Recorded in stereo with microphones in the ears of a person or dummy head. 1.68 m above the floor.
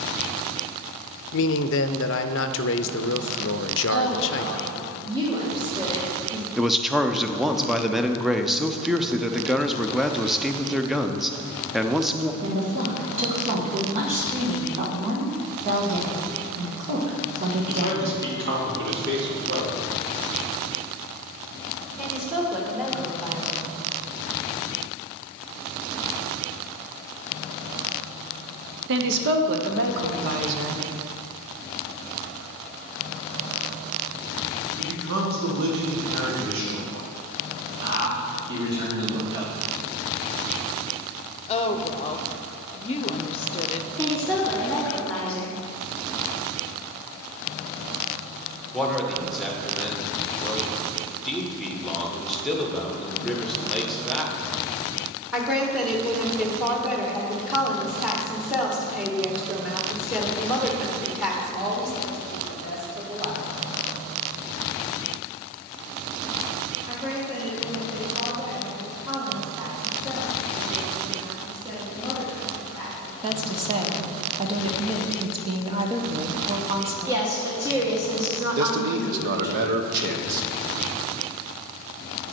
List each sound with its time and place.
1.3 s a man speaking: 75° left (ahead or behind), 0.5 m
3.9 s a woman speaking: 30° right (ahead or behind), 1.9 m
6.6 s a man speaking: 5° right (ahead or behind), 0.5 m
12.4 s a woman speaking: 40° right (ahead or behind), 1.5 m
17.7 s a man speaking: 70° right (ahead or behind), 2.5 m
22.0 s a woman speaking: 5° right (ahead or behind), 1.7 m
28.9 s a woman speaking: 70° right (ahead or behind), 0.9 m
34.8 s a man speaking: 70° right (ahead or behind), 1.6 m
37.8 s a man speaking: 25° right (ahead or behind), 2.5 m
41.5 s a woman speaking: 35° left (ahead or behind), 0.7 m
44.0 s a woman speaking: 10° left (ahead or behind), 2 m
48.7 s a man speaking: centre (ahead or behind), 1.3 m
55.3 s a woman speaking: 5° right (ahead or behind), 1.5 m
61.3 s a woman speaking: 70° right (ahead or behind), 2.5 m
66.9 s a woman speaking: 20° right (ahead or behind), 1.4 m
73.2 s a woman speaking: 35° right (ahead or behind), 0.8 m
77.1 s a woman speaking: 15° right (ahead or behind), 1.5 m
78.6 s a man speaking: 50° right (ahead or behind), 0.6 m